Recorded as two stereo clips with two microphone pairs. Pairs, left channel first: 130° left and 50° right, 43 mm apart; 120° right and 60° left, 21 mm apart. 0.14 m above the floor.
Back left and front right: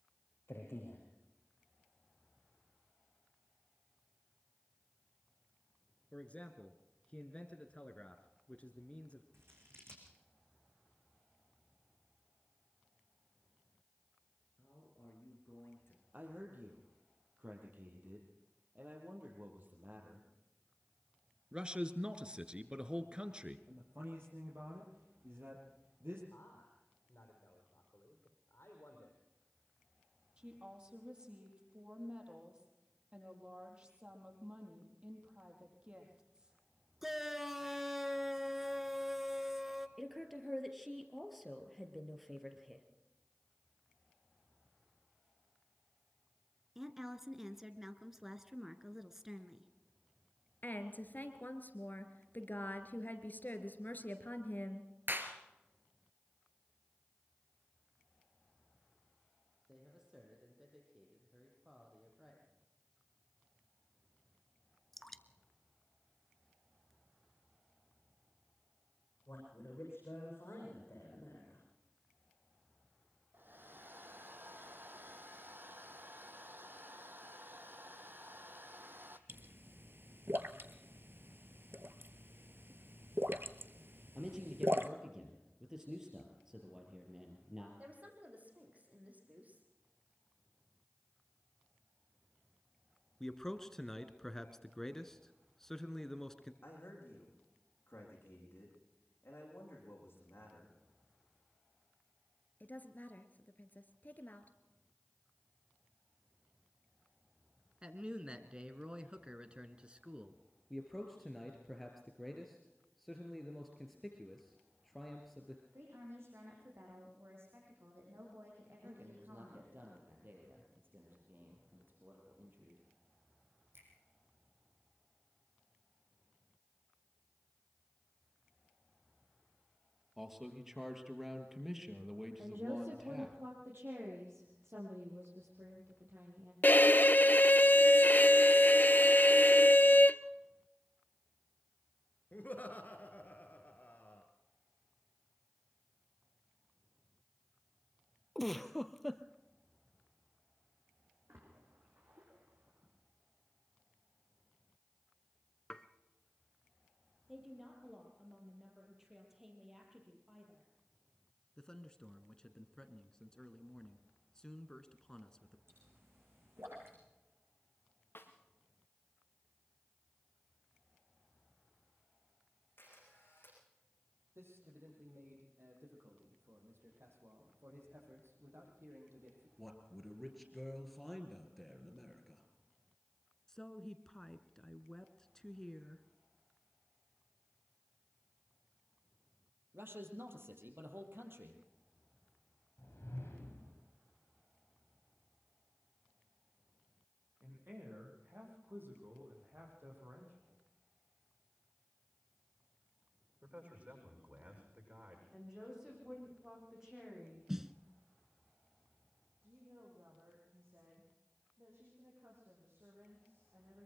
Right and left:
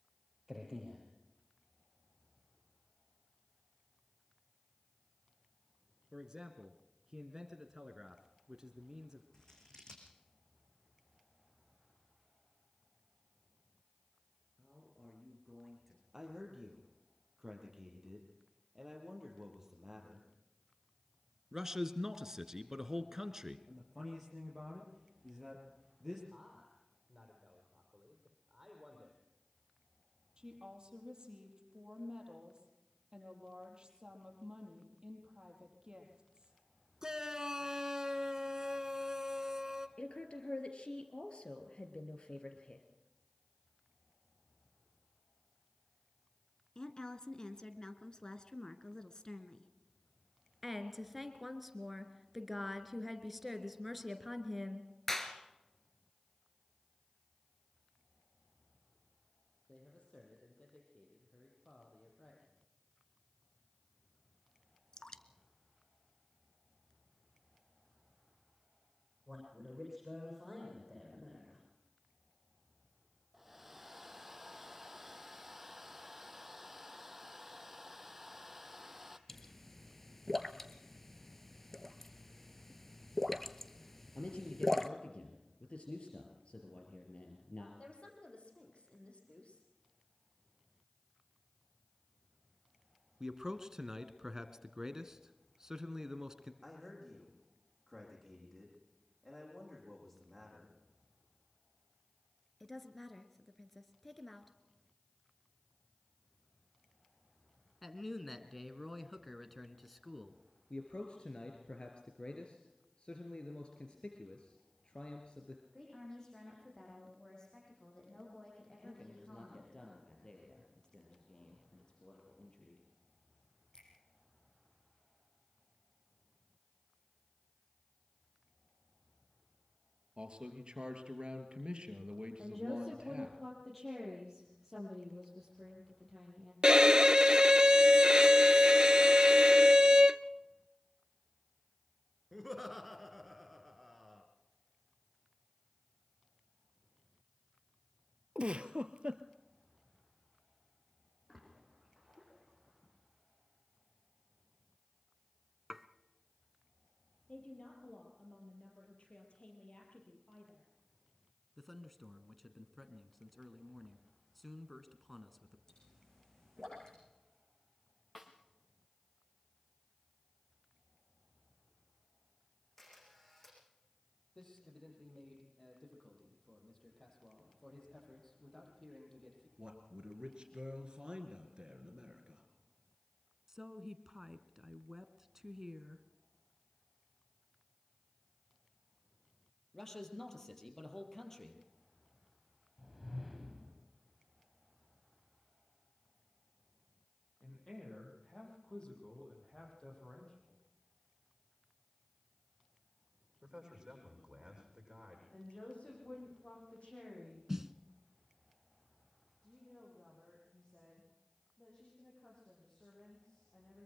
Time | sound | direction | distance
0.5 | a man speaking | 150° left | 3.5 m
6.1 | a man speaking | 100° left | 1.3 m
9.3 | scissors | 65° right | 4 m
14.6 | a man speaking | 150° left | 9 m
16.1 | a man speaking | 10° right | 3 m
21.5 | a man speaking | 5° left | 1.4 m
23.7 | a man speaking | 35° right | 3.5 m
26.3 | a man speaking | 130° left | 4 m
30.4 | a woman speaking | 10° left | 4.5 m
37.0 | a shout | 25° left | 1.4 m
40.0 | a woman speaking | 140° right | 2.5 m
46.8 | a woman speaking | 125° right | 1.3 m
50.6 | a woman speaking | 140° left | 2.0 m
55.1 | a clap | 50° right | 1.9 m
59.7 | a man speaking | 130° right | 3.5 m
64.9 | dripping | 150° right | 0.8 m
69.3 | a man speaking | 145° left | 6.5 m
73.3 | a hair dryer | 20° right | 1.1 m
79.3 | a pop | 45° right | 1.0 m
84.2 | a man speaking | 125° right | 3 m
87.8 | a woman speaking | 100° right | 5 m
93.2 | a man speaking | 65° left | 1.2 m
96.6 | a man speaking | 160° left | 9 m
102.6 | a woman speaking | 155° left | 1.7 m
107.8 | a man speaking | 35° right | 1.4 m
110.7 | a man speaking | 145° right | 2 m
115.7 | a woman speaking | 60° right | 5.5 m
118.8 | a man speaking | 75° right | 4 m
123.7 | a finger snap | 70° right | 5 m
130.2 | a man speaking | 30° left | 3 m
132.4 | a woman speaking | 30° right | 4 m
136.6 | a violin | 100° left | 0.5 m
142.3 | laughter | 145° left | 2.5 m
148.3 | a giggle | 45° left | 0.8 m
151.3 | a splash | 45° right | 4 m
155.7 | dishes clattering | 110° left | 0.8 m
157.3 | a woman speaking | 130° right | 3.5 m
161.6 | a man speaking | 155° left | 1.3 m
165.7 | a pop | 60° right | 9 m
168.2 | a snare drum | 160° left | 3 m
172.8 | a camera shutter | 165° left | 9 m
174.3 | a man speaking | 55° right | 6 m
179.6 | a man speaking | 40° left | 2.5 m
183.5 | a woman speaking | 80° left | 1.1 m
189.7 | a man speaking | 50° right | 3.5 m
192.8 | a whoosh | 145° left | 7.5 m
197.4 | a man speaking | 75° right | 6 m
203.4 | a man speaking | straight ahead | 7.5 m
205.3 | a woman speaking | 125° right | 8.5 m
207.5 | a snare drum | 20° left | 0.7 m
209.4 | a woman speaking | 70° right | 5 m